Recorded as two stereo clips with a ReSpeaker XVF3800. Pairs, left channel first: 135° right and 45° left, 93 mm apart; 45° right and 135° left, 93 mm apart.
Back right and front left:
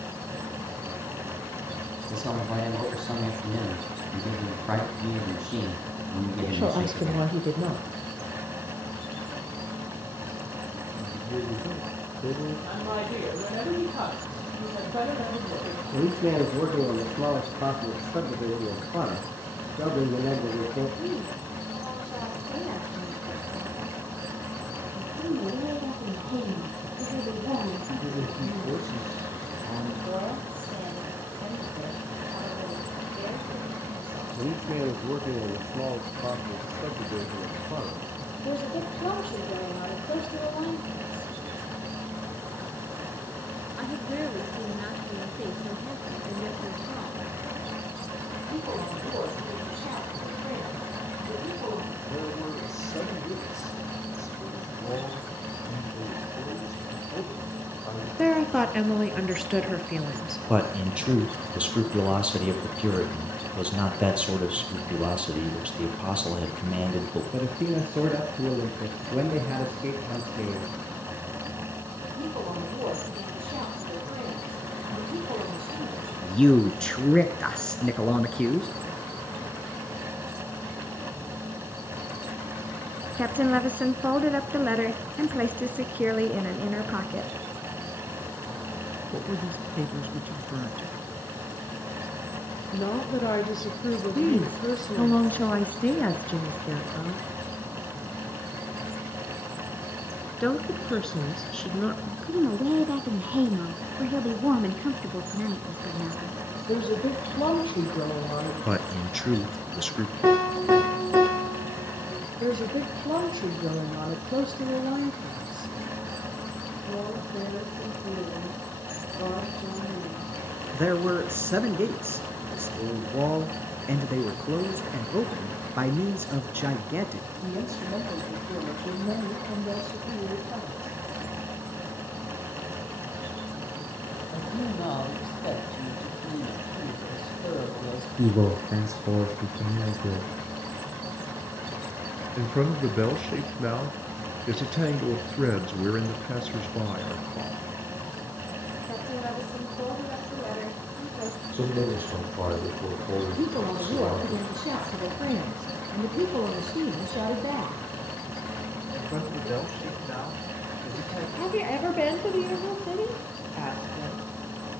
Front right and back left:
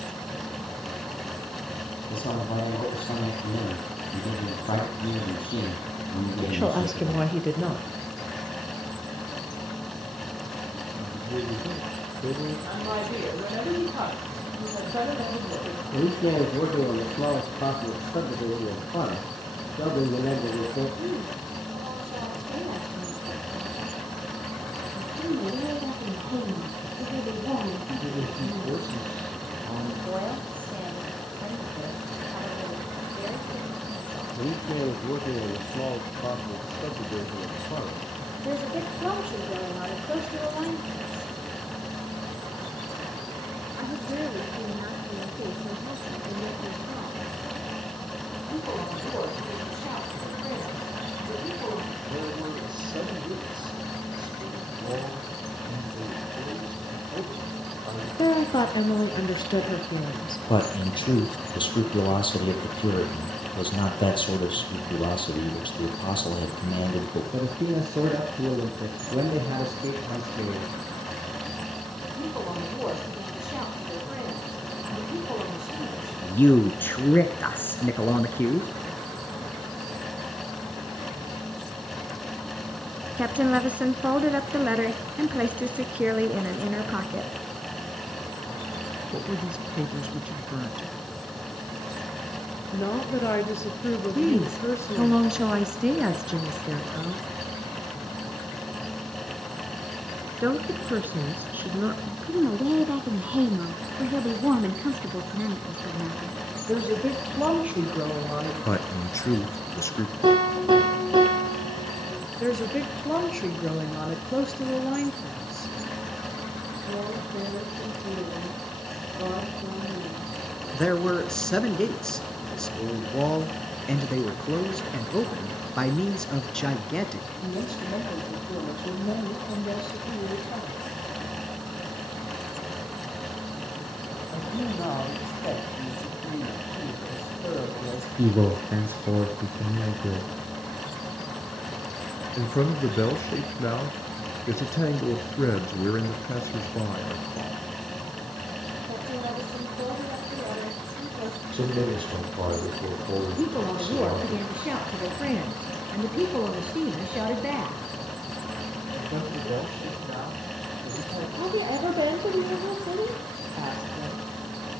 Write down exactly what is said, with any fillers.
So I'm inviting, what were some of the memories you think in front of you and seen when you did a new She'll ask him circuit why he did not. Here we go. Figuring. I have no idea. Whenever he talks, he has better than his word. Well, each man is working on the smallest possible subdivision of quantum, doubling the negative report. Hmm. Giving key courses on oil, sand, chemicals, probably very When each man is working on the smallest possible subdivision of quantum. There's a big fluency going on. It's close to a wine test. I have rarely seen an actor in face so happy and yet so calm. People on board being shocked and friends. The people. There were seven gates, split wall, and they closed and opened. There I thought Emily understood her feelings. But in truth, the scrupulosity of the Puritan was not that sort of scrupulosity which the apostle had commanded. But Athena soared up to Olympus when they had escaped unscathed. People on board began to shout to their friends. The people on the streets. You tricked us, Nicolon accused. Captain Levison folded up the letter and placed it securely in an inner pocket. What were these papers which you burnt? Not that I disapprove of you personally. How long shall I stay? Asked Jimmy Scarecrow. Delicate persons should not put him away back in the haymow, where he'll be warm and comfortable tonight, Mister Malcolm. There's a big diplomacy going on. But in truth, the scruple. There's a big plum tree growing on it, close to a wine press. All fairness and feeling, God from me. There were seven gates, this old wall, and they were closed and opened by means of gigantic. The instrumental fulfillment were many and their superior talents. A few now expect you to plead truth as Herod was. Evil thenceforth became good. In front of the bell-shaped mouth is a tangle of threads wherein the passers-by are caught. Captain Levison folded up the letter and closed. Some minutes went by before Fuller. People on the wharf began to shout to their friends, and the people on the steamer shouted back. In front of the bell-shaped mouth is a tangle. Have you ever been to the Emerald City? Asked them.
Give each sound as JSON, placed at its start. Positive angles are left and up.
{"t": 2.1, "sound": "a man speaking", "azimuth_deg": -30, "distance_m": 5.5}
{"t": 6.4, "sound": "a woman speaking", "azimuth_deg": 50, "distance_m": 2.0}
{"t": 11.0, "sound": "a man speaking", "azimuth_deg": 170, "distance_m": 1.7}
{"t": 12.7, "sound": "a woman speaking", "azimuth_deg": 80, "distance_m": 8.0}
{"t": 15.9, "sound": "a man speaking", "azimuth_deg": -5, "distance_m": 3.5}
{"t": 21.0, "sound": "a woman speaking", "azimuth_deg": 125, "distance_m": 8.5}
{"t": 24.9, "sound": "a woman speaking", "azimuth_deg": 70, "distance_m": 7.0}
{"t": 27.9, "sound": "a man speaking", "azimuth_deg": 95, "distance_m": 3.5}
{"t": 30.1, "sound": "a woman speaking", "azimuth_deg": 65, "distance_m": 6.5}
{"t": 34.4, "sound": "a man speaking", "azimuth_deg": -10, "distance_m": 2.0}
{"t": 38.5, "sound": "a woman speaking", "azimuth_deg": -145, "distance_m": 4.0}
{"t": 43.8, "sound": "a woman speaking", "azimuth_deg": 125, "distance_m": 1.6}
{"t": 48.5, "sound": "a woman speaking", "azimuth_deg": 40, "distance_m": 7.0}
{"t": 52.0, "sound": "a man speaking", "azimuth_deg": 170, "distance_m": 4.0}
{"t": 58.2, "sound": "a woman speaking", "azimuth_deg": -40, "distance_m": 1.9}
{"t": 60.5, "sound": "a man speaking", "azimuth_deg": -30, "distance_m": 3.0}
{"t": 67.3, "sound": "a man speaking", "azimuth_deg": 110, "distance_m": 2.5}
{"t": 72.2, "sound": "a woman speaking", "azimuth_deg": 50, "distance_m": 6.0}
{"t": 76.2, "sound": "a man speaking", "azimuth_deg": -65, "distance_m": 1.1}
{"t": 83.2, "sound": "a woman speaking", "azimuth_deg": 80, "distance_m": 1.1}
{"t": 89.1, "sound": "a woman speaking", "azimuth_deg": 75, "distance_m": 1.1}
{"t": 92.7, "sound": "a woman speaking", "azimuth_deg": -100, "distance_m": 1.8}
{"t": 94.2, "sound": "a woman speaking", "azimuth_deg": -155, "distance_m": 1.4}
{"t": 100.4, "sound": "a woman speaking", "azimuth_deg": 155, "distance_m": 1.3}
{"t": 102.1, "sound": "a woman speaking", "azimuth_deg": 80, "distance_m": 1.1}
{"t": 106.7, "sound": "a woman speaking", "azimuth_deg": -150, "distance_m": 3.0}
{"t": 108.7, "sound": "a man speaking", "azimuth_deg": -35, "distance_m": 1.3}
{"t": 110.2, "sound": "a piano", "azimuth_deg": 105, "distance_m": 5.5}
{"t": 112.4, "sound": "a woman speaking", "azimuth_deg": 40, "distance_m": 2.5}
{"t": 116.8, "sound": "a woman speaking", "azimuth_deg": 170, "distance_m": 3.5}
{"t": 120.7, "sound": "a man speaking", "azimuth_deg": 25, "distance_m": 1.1}
{"t": 127.4, "sound": "a woman speaking", "azimuth_deg": -10, "distance_m": 4.0}
{"t": 134.3, "sound": "a woman speaking", "azimuth_deg": -105, "distance_m": 4.0}
{"t": 138.2, "sound": "a man speaking", "azimuth_deg": 80, "distance_m": 1.6}
{"t": 142.4, "sound": "a man speaking", "azimuth_deg": -25, "distance_m": 1.3}
{"t": 148.9, "sound": "a woman speaking", "azimuth_deg": 145, "distance_m": 8.0}
{"t": 151.5, "sound": "a man speaking", "azimuth_deg": 115, "distance_m": 5.0}
{"t": 153.4, "sound": "a woman speaking", "azimuth_deg": 60, "distance_m": 2.0}
{"t": 158.9, "sound": "a man speaking", "azimuth_deg": 145, "distance_m": 8.0}
{"t": 161.4, "sound": "a woman speaking", "azimuth_deg": 155, "distance_m": 2.5}